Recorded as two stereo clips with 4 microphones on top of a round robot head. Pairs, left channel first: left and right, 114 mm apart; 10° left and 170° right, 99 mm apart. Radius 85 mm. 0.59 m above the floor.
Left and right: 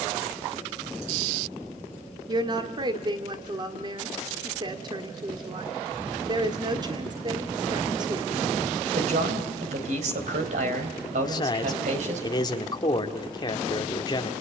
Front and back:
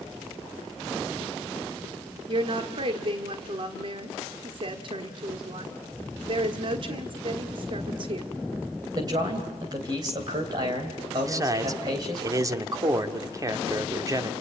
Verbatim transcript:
"You're not afraid of being left alone, Mary," he said, turning to his wife. "There is no chance of any disturbance here." But John, the piece of curved iron, Besides, it is in accord with the character of your gentleman.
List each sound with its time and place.
2.3 s a woman speaking: 140° right, 1.5 m
8.9 s a man speaking: 115° right, 3.5 m
11.2 s a man speaking: 140° left, 1.9 m